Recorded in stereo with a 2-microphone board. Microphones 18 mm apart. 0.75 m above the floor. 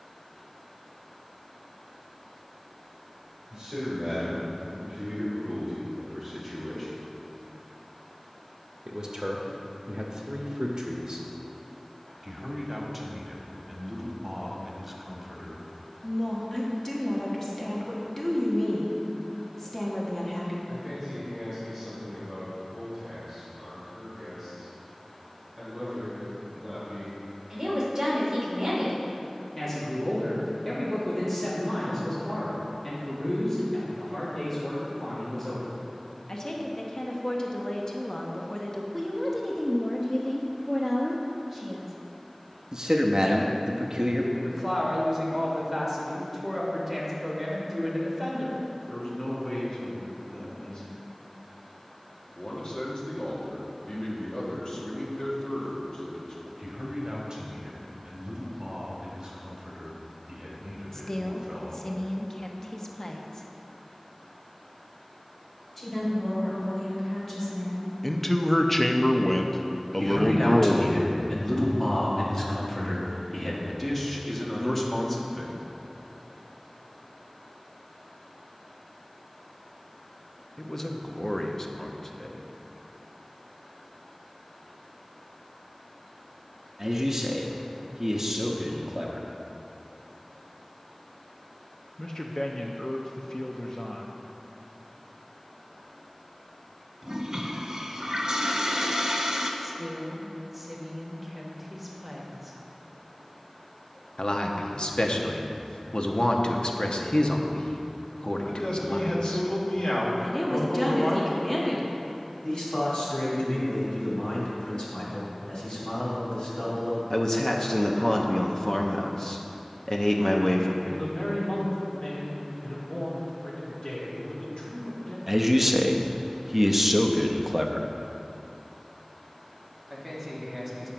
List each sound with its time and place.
3.5 s a man speaking: 40° right (ahead or behind), 3 m; by 6.9 s 20° left (ahead or behind), 1.5 m
8.8 s a man speaking: 50° right (ahead or behind), 0.8 m
12.2 s a man speaking: 5° right (ahead or behind), 1.3 m
16.0 s a woman speaking: 20° left (ahead or behind), 1.3 m
20.7 s a man speaking: 5° left (ahead or behind), 2.5 m
27.5 s a woman speaking: 20° right (ahead or behind), 2.5 m
29.6 s a man speaking: 10° left (ahead or behind), 1.6 m
36.3 s a woman speaking: 35° left (ahead or behind), 0.9 m
38.9 s a woman speaking: 10° left (ahead or behind), 0.9 m
42.7 s a man speaking: 50° right (ahead or behind), 0.7 m
44.4 s a woman speaking: 5° right (ahead or behind), 2 m
48.9 s a man speaking: 45° left (ahead or behind), 2.0 m
52.4 s a man speaking: 45° left (ahead or behind), 1.7 m
56.6 s a man speaking: 50° right (ahead or behind), 2.5 m
60.9 s a woman speaking: 25° left (ahead or behind), 0.8 m
65.8 s a woman speaking: 15° left (ahead or behind), 3 m
68.0 s a man speaking: 10° left (ahead or behind), 0.6 m
70.0 s a man speaking: 25° left (ahead or behind), 1.7 m
73.7 s a man speaking: 10° left (ahead or behind), 1.2 m
80.6 s a man speaking: 20° left (ahead or behind), 0.6 m
86.8 s a man speaking: 25° right (ahead or behind), 0.7 m
92.0 s a man speaking: 35° left (ahead or behind), 0.5 m
97.0 s a toilet flushing: 40° right (ahead or behind), 1.0 m
99.6 s a woman speaking: 15° right (ahead or behind), 1.2 m
104.2 s a man speaking: 60° left (ahead or behind), 0.8 m
108.4 s a man speaking: 65° left (ahead or behind), 2.5 m
110.2 s a woman speaking: 20° left (ahead or behind), 1.2 m
112.4 s a man speaking: 65° left (ahead or behind), 2.5 m
117.1 s a man speaking: 30° left (ahead or behind), 0.6 m
120.8 s a man speaking: 55° left (ahead or behind), 2 m
125.3 s a man speaking: 20° right (ahead or behind), 0.6 m
129.9 s a man speaking: centre (ahead or behind), 1.6 m